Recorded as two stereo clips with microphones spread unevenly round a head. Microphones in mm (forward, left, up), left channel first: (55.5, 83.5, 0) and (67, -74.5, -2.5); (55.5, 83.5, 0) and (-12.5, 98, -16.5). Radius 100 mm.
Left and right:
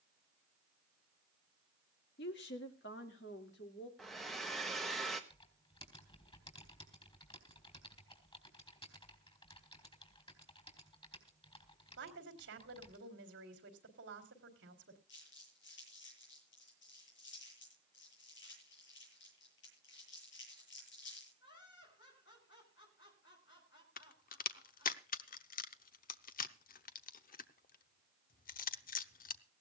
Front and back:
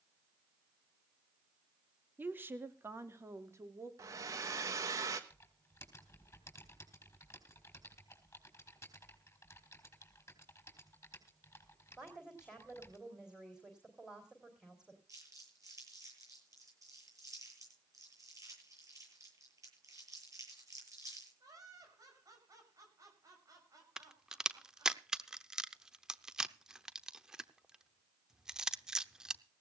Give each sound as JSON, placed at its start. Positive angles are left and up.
{"t": 2.2, "sound": "a woman speaking", "azimuth_deg": 110, "distance_m": 1.8}
{"t": 4.0, "sound": "a hair dryer", "azimuth_deg": -175, "distance_m": 1.1}
{"t": 5.3, "sound": "typing on a keyboard", "azimuth_deg": 40, "distance_m": 4.0}
{"t": 12.0, "sound": "a woman speaking", "azimuth_deg": -105, "distance_m": 3.5}
{"t": 15.1, "sound": "crumpling", "azimuth_deg": 130, "distance_m": 9.0}
{"t": 21.4, "sound": "laughter", "azimuth_deg": 135, "distance_m": 6.5}
{"t": 24.0, "sound": "a crack", "azimuth_deg": 80, "distance_m": 0.9}